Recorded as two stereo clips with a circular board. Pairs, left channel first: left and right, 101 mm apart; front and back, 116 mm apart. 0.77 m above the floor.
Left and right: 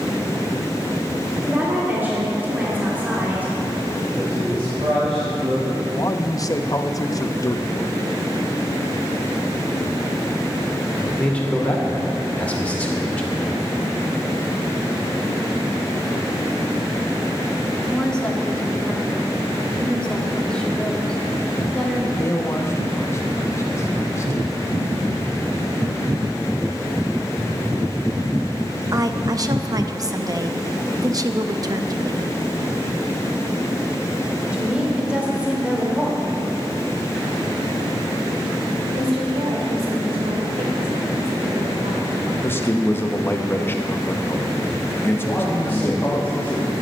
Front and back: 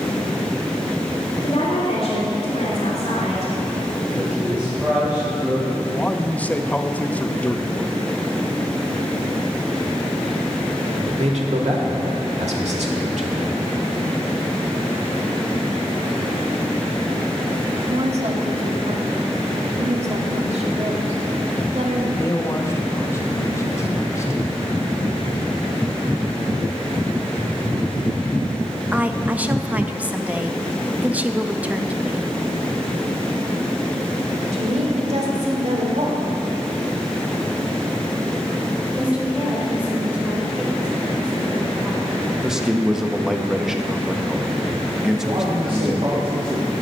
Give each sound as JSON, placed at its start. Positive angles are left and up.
{"t": 1.4, "sound": "a woman speaking", "azimuth_deg": -20, "distance_m": 2.5}
{"t": 4.1, "sound": "a man speaking", "azimuth_deg": -100, "distance_m": 4.5}
{"t": 5.9, "sound": "a man speaking", "azimuth_deg": 70, "distance_m": 0.5}
{"t": 11.1, "sound": "a man speaking", "azimuth_deg": 165, "distance_m": 1.7}
{"t": 17.9, "sound": "a woman speaking", "azimuth_deg": 170, "distance_m": 1.5}
{"t": 22.2, "sound": "a man speaking", "azimuth_deg": 50, "distance_m": 1.1}
{"t": 28.9, "sound": "a woman speaking", "azimuth_deg": -110, "distance_m": 0.6}
{"t": 34.5, "sound": "a woman speaking", "azimuth_deg": -165, "distance_m": 2.0}
{"t": 38.9, "sound": "a woman speaking", "azimuth_deg": -100, "distance_m": 3.5}
{"t": 42.4, "sound": "a man speaking", "azimuth_deg": 100, "distance_m": 0.7}
{"t": 45.2, "sound": "a man speaking", "azimuth_deg": 155, "distance_m": 1.5}